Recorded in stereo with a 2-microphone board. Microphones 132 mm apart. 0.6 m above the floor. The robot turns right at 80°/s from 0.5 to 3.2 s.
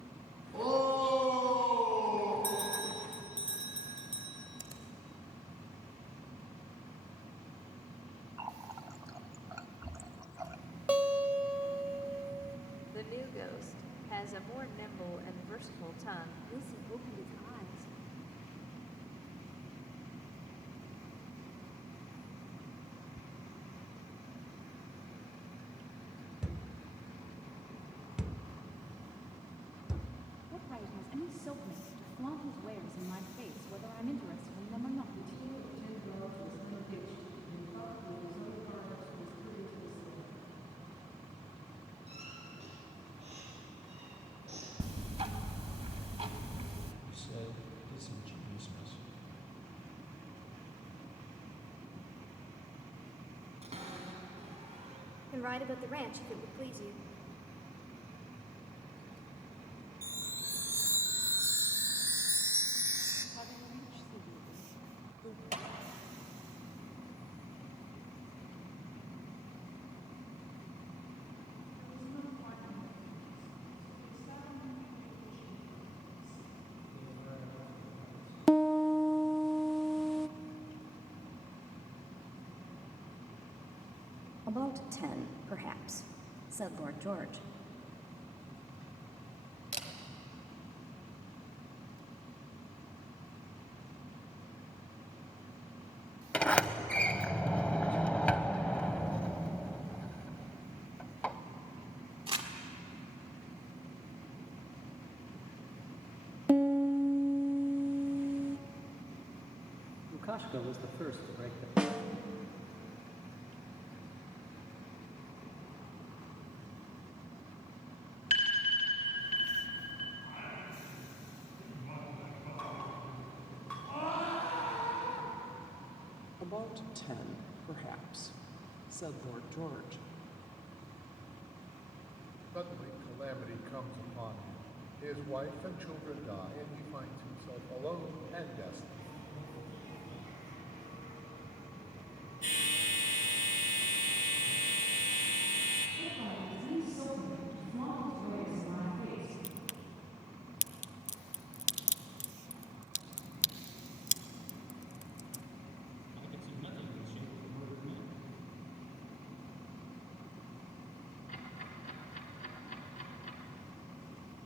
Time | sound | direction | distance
0.5 | a shout | 45° right | 6 m
2.4 | a bell | 15° left (ahead or behind) | 4.5 m
4.6 | a finger snap | 40° left (ahead or behind) | 2.5 m
8.4 | a running tap | 25° right (ahead or behind) | 0.6 m
10.9 | a guitar | 10° right (ahead or behind) | 1.3 m
12.9 | a woman speaking | 20° left (ahead or behind) | 1.2 m
16.4 | a woman speaking | 5° right (ahead or behind) | 1.2 m
23.2 | whispering | 20° right (ahead or behind) | 0.6 m
26.4 | a thud | 5° right (ahead or behind) | 0.6 m
30.5 | a woman speaking | 5° left (ahead or behind) | 1.4 m
35.1 | a woman speaking | 80° left | 6 m
42.1 | a squeak | 55° right (ahead or behind) | 7.5 m
44.8 | ticking | 50° right (ahead or behind) | 1.5 m
47.0 | a man speaking | 45° left (ahead or behind) | 3 m
53.6 | a cupboard door | 55° right (ahead or behind) | 5 m
55.3 | a woman speaking | 15° right (ahead or behind) | 1.4 m
60.0 | a chime | 20° right (ahead or behind) | 1.3 m
63.4 | a woman speaking | 50° left (ahead or behind) | 1.3 m
65.5 | a clap | 75° right (ahead or behind) | 3 m
71.8 | a woman speaking | 80° left | 3.5 m
76.9 | a man speaking | 80° left | 5.5 m
78.5 | a piano | centre (ahead or behind) | 0.5 m
84.5 | a woman speaking | 20° right (ahead or behind) | 1.2 m
89.7 | a camera shutter | 65° right (ahead or behind) | 1.9 m
96.3 | a sliding door | 10° left (ahead or behind) | 0.9 m
102.3 | crumpling | 45° right (ahead or behind) | 1.6 m
106.5 | a piano | 15° right (ahead or behind) | 1.0 m
110.1 | a man speaking | 20° right (ahead or behind) | 1.4 m
111.8 | a snare drum | 5° right (ahead or behind) | 0.9 m
118.3 | an alarm | 65° left (ahead or behind) | 3.5 m
120.2 | singing | 70° left (ahead or behind) | 6 m
122.5 | knocking | 10° left (ahead or behind) | 5.5 m
123.9 | a scream | 55° left (ahead or behind) | 5.5 m
126.4 | a woman speaking | 35° left (ahead or behind) | 1.6 m
132.5 | a man speaking | 15° right (ahead or behind) | 2.5 m
139.0 | a bell | 85° left | 3 m
146.0 | a woman speaking | 30° right (ahead or behind) | 6.5 m
149.4 | a crack | 65° left (ahead or behind) | 0.5 m
156.2 | a man speaking | 60° right (ahead or behind) | 4.5 m
161.3 | ticking | 80° left | 2.5 m